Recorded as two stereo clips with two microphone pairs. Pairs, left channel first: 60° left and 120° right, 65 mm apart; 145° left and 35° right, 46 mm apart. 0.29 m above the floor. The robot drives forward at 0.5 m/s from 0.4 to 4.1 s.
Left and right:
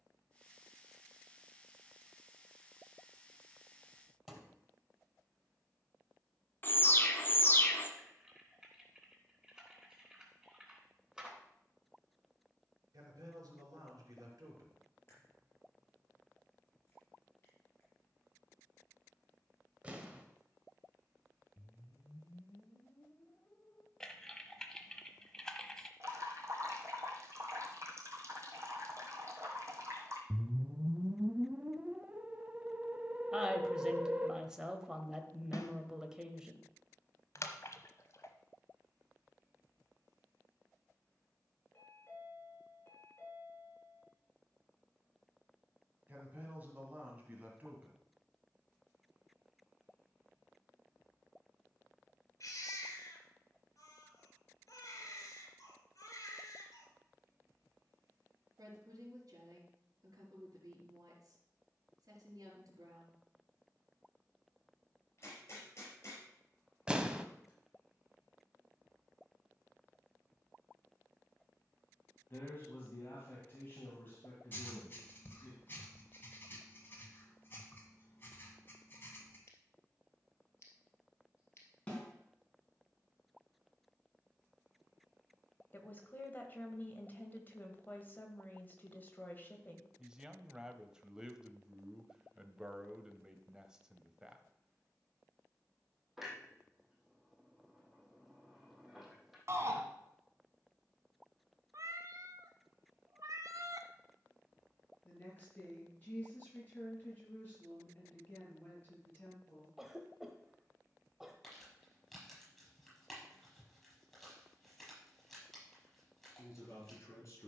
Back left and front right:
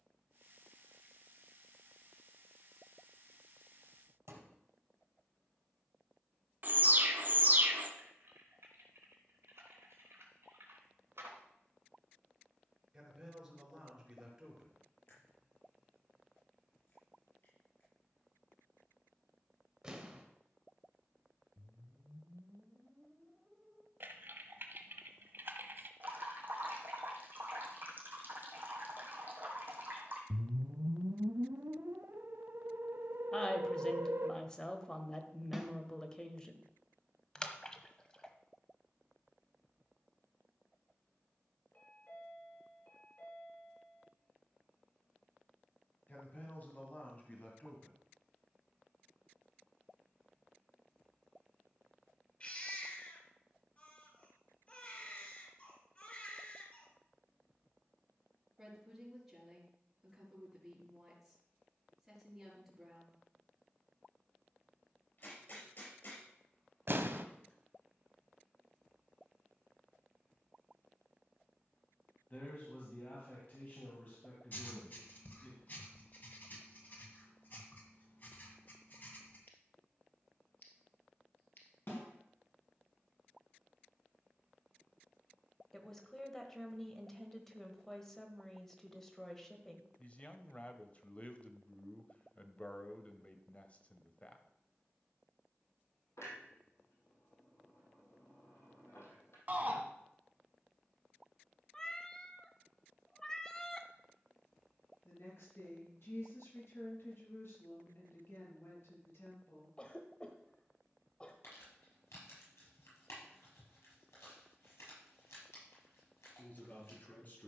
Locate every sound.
4.3 s a thud: 40° right, 2.5 m
6.6 s an alarm: 5° left, 1.4 m
8.0 s typing on a keyboard: 45° right, 3 m
12.9 s a man speaking: 115° right, 4.5 m
15.1 s a crack: 115° left, 6 m
19.8 s an explosion: 90° right, 1.5 m
21.6 s a whoosh: 50° left, 0.8 m
24.0 s typing on a keyboard: 20° right, 1.0 m
26.0 s dripping: 80° right, 2.5 m
30.3 s a whoosh: 55° right, 0.6 m
33.3 s a woman speaking: straight behind, 1.2 m
35.5 s a snare drum: 50° left, 1.3 m
37.4 s a splash: 80° left, 0.9 m
41.7 s a chime: 110° left, 3.5 m
46.1 s a man speaking: straight behind, 2.5 m
52.4 s a baby crying: 85° left, 2.5 m
58.6 s a woman speaking: 115° right, 4 m
65.2 s a gunshot: 105° left, 6 m
66.9 s an explosion: 50° right, 0.9 m
72.3 s a man speaking: 105° left, 2 m
74.5 s writing: 110° left, 2 m
79.5 s scissors: 105° left, 2 m
81.9 s a snare drum: 125° left, 3 m
85.7 s a woman speaking: 75° left, 1.6 m
90.0 s a man speaking: 170° left, 1.1 m
96.2 s a clunk: 150° left, 3 m
99.5 s a shout: 85° right, 2 m
101.7 s a cat meowing: 140° right, 0.9 m
105.0 s a woman speaking: 120° left, 5 m
109.8 s a cough: 165° left, 0.9 m
111.4 s crumpling: 140° left, 6.5 m
116.4 s a man speaking: 100° left, 5.5 m